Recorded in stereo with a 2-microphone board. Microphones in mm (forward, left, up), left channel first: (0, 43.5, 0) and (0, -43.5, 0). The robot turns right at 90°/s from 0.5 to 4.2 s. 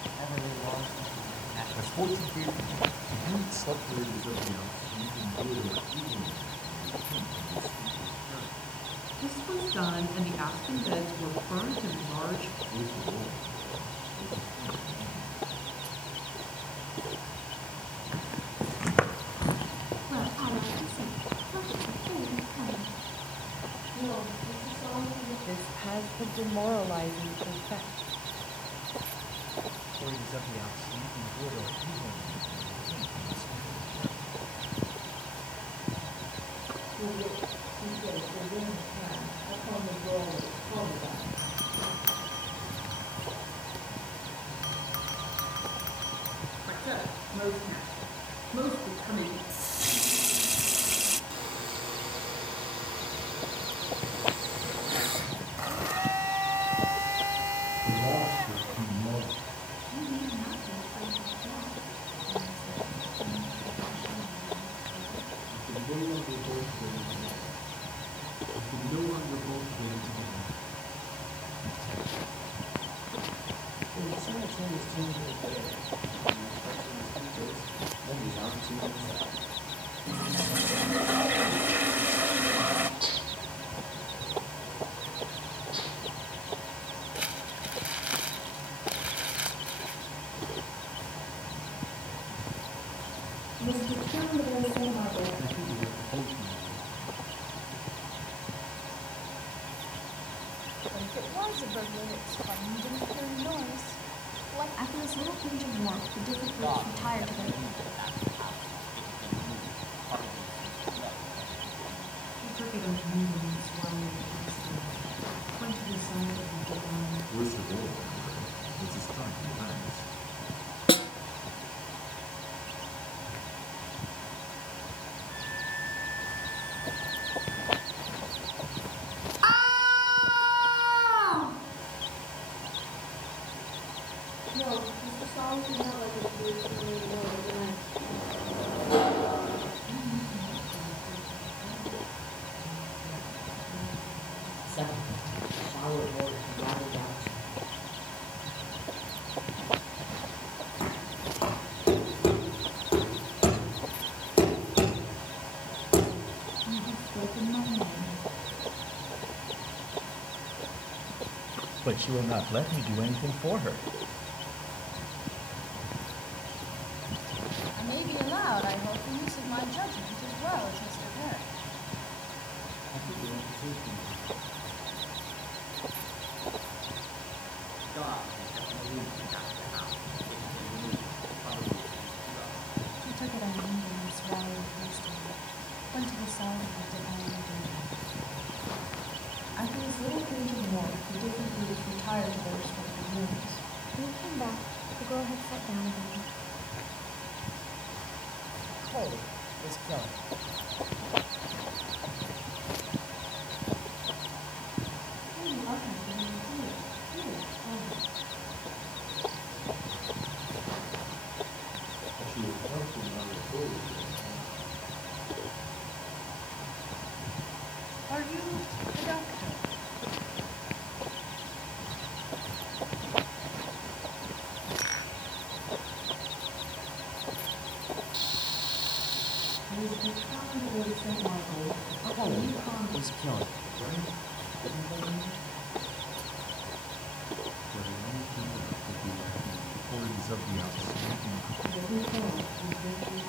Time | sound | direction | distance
0.2 | a man speaking | 80° left | 1.5 m
1.8 | a man speaking | 35° left (ahead or behind) | 1.1 m
3.9 | a man speaking | 50° right (ahead or behind) | 4 m
9.2 | a woman speaking | 10° left (ahead or behind) | 3.5 m
12.7 | a man speaking | 75° right (ahead or behind) | 7.5 m
18.1 | footsteps | 40° right (ahead or behind) | 1.7 m
20.1 | a woman speaking | 60° right (ahead or behind) | 3 m
23.9 | a woman speaking | 10° left (ahead or behind) | 5 m
25.5 | a woman speaking | 20° left (ahead or behind) | 1.2 m
30.0 | a man speaking | 10° left (ahead or behind) | 1.0 m
37.0 | a woman speaking | 65° right (ahead or behind) | 6 m
41.4 | a doorbell | 40° right (ahead or behind) | 2.0 m
46.6 | a woman speaking | 50° right (ahead or behind) | 3.5 m
49.5 | a running tap | centre (ahead or behind) | 0.7 m
51.3 | a buzzer | 85° right | 7 m
55.6 | a blender | 30° right (ahead or behind) | 0.7 m
57.9 | a man speaking | 60° right (ahead or behind) | 7.5 m
59.9 | a woman speaking | centre (ahead or behind) | 4 m
65.5 | a man speaking | 75° right (ahead or behind) | 7 m
68.6 | a man speaking | 55° right (ahead or behind) | 2.5 m
73.9 | a man speaking | 30° right (ahead or behind) | 7.5 m
80.1 | a toilet flushing | 20° right (ahead or behind) | 1.1 m
83.0 | dishes clattering | 70° right (ahead or behind) | 8 m
87.2 | crumpling | 15° right (ahead or behind) | 0.6 m
93.6 | a woman speaking | 75° left (ahead or behind) | 10 m
95.4 | a man speaking | 20° right (ahead or behind) | 3 m
100.9 | a woman speaking | 40° right (ahead or behind) | 1.2 m
104.8 | a woman speaking | 5° left (ahead or behind) | 2 m
106.5 | a man speaking | 55° right (ahead or behind) | 1.4 m
112.4 | a woman speaking | 15° left (ahead or behind) | 3.5 m
117.3 | a man speaking | 30° left (ahead or behind) | 4 m
120.9 | a snare drum | 75° left (ahead or behind) | 0.9 m
125.3 | a violin | 20° left (ahead or behind) | 1.3 m
129.4 | a scream | 55° right (ahead or behind) | 3.5 m
134.5 | a woman speaking | 75° left (ahead or behind) | 9.5 m
138.0 | a sliding door | 80° left | 6.5 m
139.9 | a woman speaking | 60° right (ahead or behind) | 3.5 m
144.7 | a man speaking | 80° left | 6.5 m
150.8 | knocking | 85° left | 8 m
156.7 | a woman speaking | 65° left (ahead or behind) | 2 m
161.8 | a man speaking | 20° right (ahead or behind) | 1.0 m
167.8 | a woman speaking | 45° left (ahead or behind) | 1.6 m
172.9 | a man speaking | 75° left (ahead or behind) | 9 m
177.9 | a man speaking | 25° right (ahead or behind) | 3.5 m
183.0 | a woman speaking | 55° left (ahead or behind) | 1.7 m
189.6 | a woman speaking | 15° left (ahead or behind) | 2 m
194.0 | a woman speaking | 10° left (ahead or behind) | 1.1 m
198.7 | a woman speaking | 40° right (ahead or behind) | 1.3 m
205.4 | a woman speaking | 35° right (ahead or behind) | 2.5 m
212.2 | a man speaking | 10° left (ahead or behind) | 6 m
218.1 | a woman speaking | 10° left (ahead or behind) | 2 m
224.8 | a rattle | 45° left (ahead or behind) | 0.6 m
228.1 | frying | 60° right (ahead or behind) | 0.6 m
229.7 | a woman speaking | 15° left (ahead or behind) | 2.5 m
231.9 | a woman speaking | 55° left (ahead or behind) | 1.7 m
233.6 | a man speaking | 35° right (ahead or behind) | 8.5 m
237.6 | a man speaking | 70° left (ahead or behind) | 3 m
239.9 | a man speaking | 35° right (ahead or behind) | 1.0 m
241.6 | a woman speaking | 70° right (ahead or behind) | 4.5 m